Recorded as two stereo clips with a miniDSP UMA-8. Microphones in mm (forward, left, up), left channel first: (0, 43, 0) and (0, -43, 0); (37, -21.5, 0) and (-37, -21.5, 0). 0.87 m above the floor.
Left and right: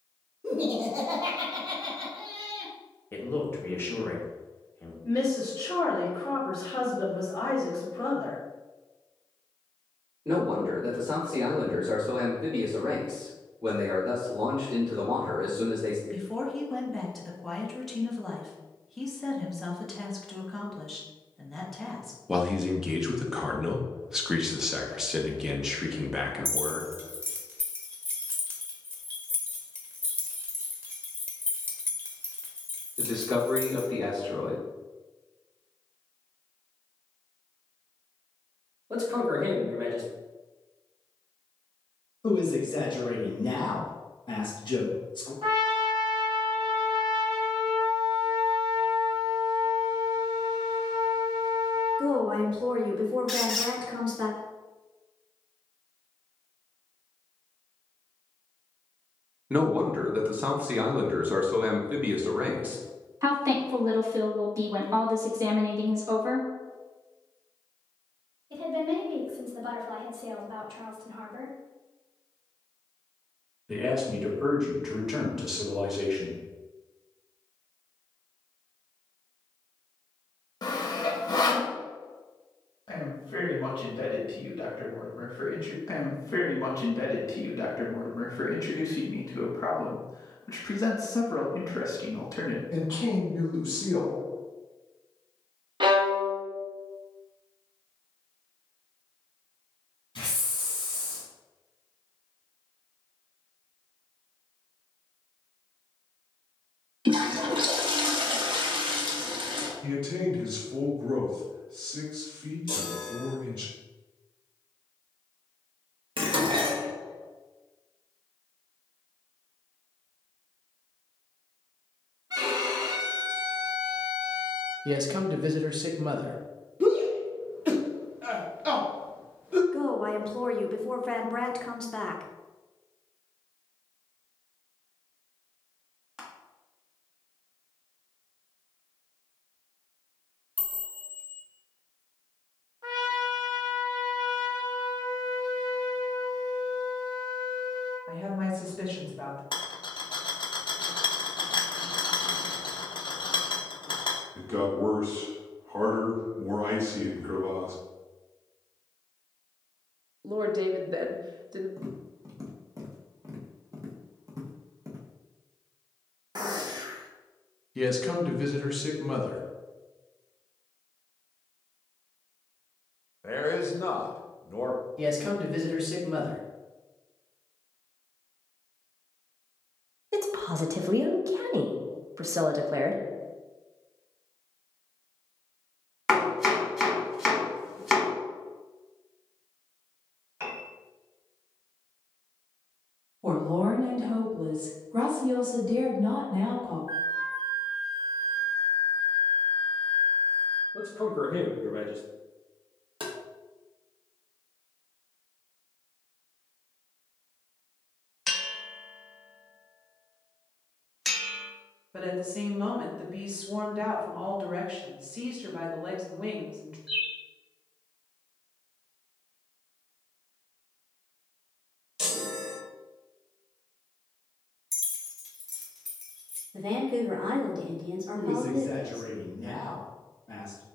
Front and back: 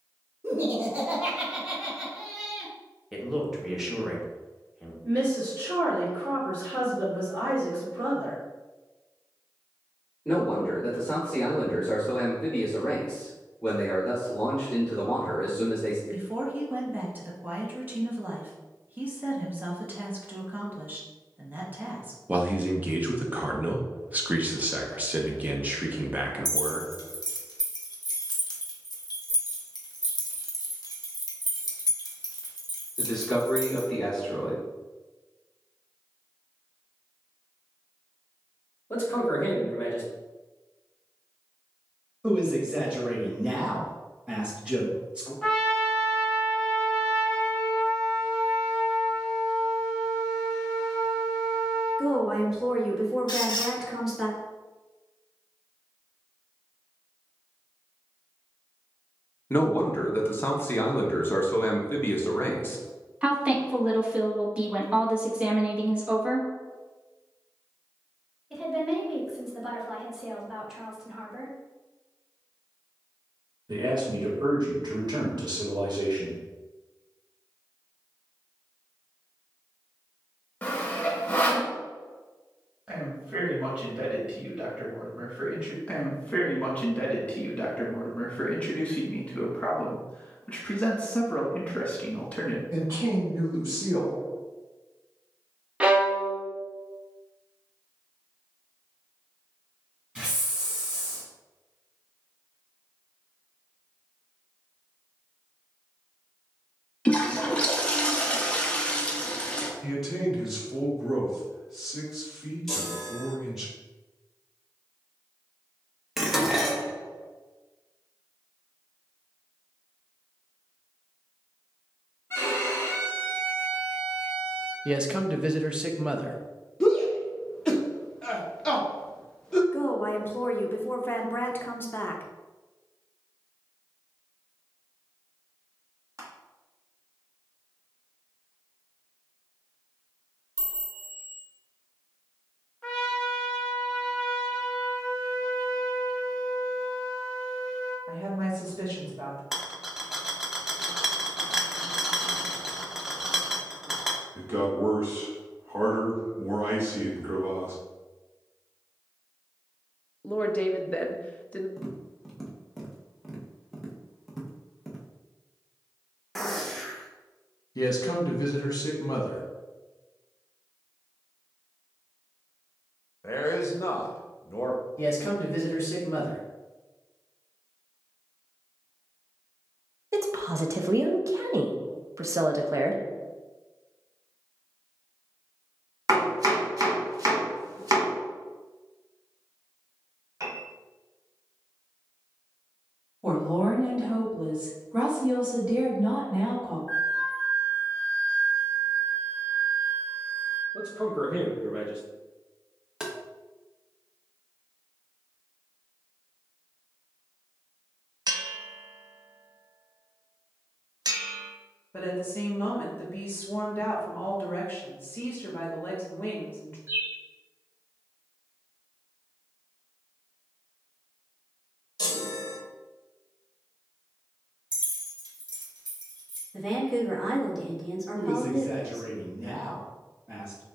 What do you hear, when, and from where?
0.4 s laughter: 160° right, 1.1 m; by 2.7 s 85° right, 3 m
3.1 s a man speaking: 95° left, 0.9 m
5.0 s a woman speaking: 130° left, 2.0 m
10.2 s a man speaking: 80° right, 2.0 m
16.1 s a woman speaking: straight behind, 0.8 m
22.3 s a man speaking: 165° right, 0.6 m
26.4 s keys jangling: 25° right, 0.8 m
33.0 s a man speaking: 80° right, 2.0 m
38.9 s a man speaking: 55° right, 1.6 m
42.2 s a man speaking: 105° left, 1.3 m
45.4 s a trumpet: 80° right, 1.3 m
52.0 s a woman speaking: 95° right, 1.3 m
53.3 s a squeak: straight ahead, 0.8 m
59.5 s a man speaking: 35° right, 0.7 m
63.2 s a woman speaking: 115° right, 1.0 m
68.5 s a woman speaking: 95° right, 1.8 m
73.7 s a man speaking: 175° right, 1.2 m
80.6 s sawing: 65° left, 0.7 m
82.9 s a man speaking: 105° left, 1.4 m
85.9 s a man speaking: 65° left, 1.0 m
92.7 s a woman speaking: 145° left, 1.0 m
95.8 s a violin: 110° right, 0.6 m
100.2 s a hiss: 105° left, 2.0 m
107.0 s a toilet flushing: 75° right, 0.5 m
109.8 s a man speaking: 95° right, 1.8 m
112.7 s a chime: 85° left, 1.2 m
116.2 s dishes clattering: 95° right, 0.7 m
122.3 s a violin: 55° right, 0.9 m
124.8 s a man speaking: 105° right, 0.5 m
126.8 s a shout: 60° right, 0.8 m
129.7 s a woman speaking: 15° left, 0.5 m
136.2 s crushing: 175° right, 1.1 m
140.6 s a chime: 160° right, 0.8 m
142.8 s a trumpet: 75° right, 0.8 m
148.1 s a woman speaking: 175° right, 1.3 m
149.5 s a rattle: 95° left, 0.5 m
154.3 s a man speaking: 135° right, 1.3 m
160.2 s a woman speaking: 70° right, 0.5 m
161.8 s tapping: 90° right, 0.8 m
166.3 s a gunshot: 85° right, 0.6 m
167.8 s a man speaking: straight ahead, 0.9 m
173.2 s a man speaking: 35° left, 0.6 m
175.0 s a man speaking: 10° right, 1.2 m
180.1 s a woman speaking: 140° right, 0.6 m
186.1 s chopping: straight behind, 1.3 m
190.4 s a piano: 145° right, 1.3 m
193.2 s a woman speaking: 110° right, 1.7 m
196.9 s a flute: 70° right, 1.0 m
200.7 s a man speaking: 115° left, 0.7 m
203.0 s tapping: 100° right, 0.6 m
208.3 s a bell: straight behind, 0.5 m
211.9 s a woman speaking: 25° right, 1.0 m
216.9 s a bird: 165° right, 0.9 m
222.0 s a chime: 10° right, 0.7 m
224.7 s keys jangling: straight behind, 1.3 m
226.5 s a woman speaking: 90° right, 1.2 m
228.1 s a man speaking: 130° left, 1.4 m